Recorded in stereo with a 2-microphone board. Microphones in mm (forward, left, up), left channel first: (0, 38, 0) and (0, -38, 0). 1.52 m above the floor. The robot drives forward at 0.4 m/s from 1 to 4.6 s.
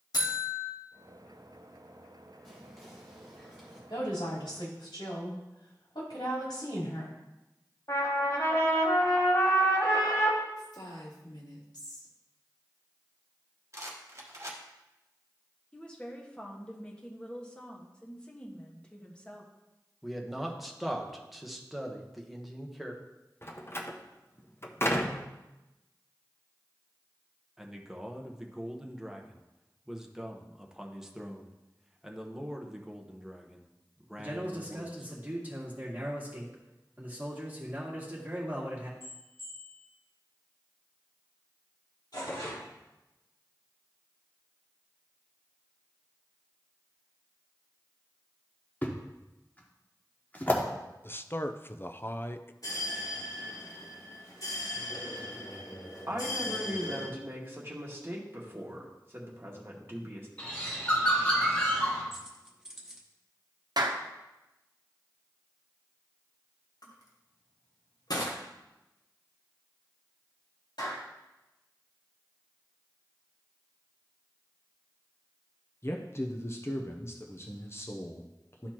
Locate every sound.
0.1 s a buzzer: 60° left (ahead or behind), 2 m
2.4 s whispering: 20° left (ahead or behind), 1.6 m; by 3.8 s 15° left (ahead or behind), 2 m
3.9 s a woman speaking: 80° left, 4 m; by 7.2 s 75° left (ahead or behind), 4 m
7.9 s a trumpet: 45° left (ahead or behind), 1.8 m
10.6 s a woman speaking: 70° left (ahead or behind), 3.5 m
13.7 s a rattle: 40° right (ahead or behind), 1.4 m
15.7 s a woman speaking: 10° left (ahead or behind), 1.5 m
20.0 s a man speaking: centre (ahead or behind), 1.2 m
23.4 s a door slam: 35° left (ahead or behind), 0.7 m
27.6 s a man speaking: 5° right (ahead or behind), 1.0 m
34.2 s a man speaking: 25° right (ahead or behind), 2.5 m
39.0 s a bell: 45° left (ahead or behind), 3.5 m
42.1 s tearing paper: 60° left (ahead or behind), 4 m
48.8 s a thud: 25° left (ahead or behind), 1.1 m
51.0 s a man speaking: 30° left (ahead or behind), 0.5 m
52.6 s a bell: 55° left (ahead or behind), 4 m
56.1 s a woman speaking: 30° right (ahead or behind), 1.8 m
60.4 s a bird: 20° left (ahead or behind), 3 m
62.1 s keys jangling: 5° right (ahead or behind), 1.2 m
63.8 s a clap: 65° right (ahead or behind), 0.8 m
66.8 s crushing: 60° left (ahead or behind), 1.3 m
70.8 s a clap: 85° left, 3.5 m
75.8 s a man speaking: 35° left (ahead or behind), 0.7 m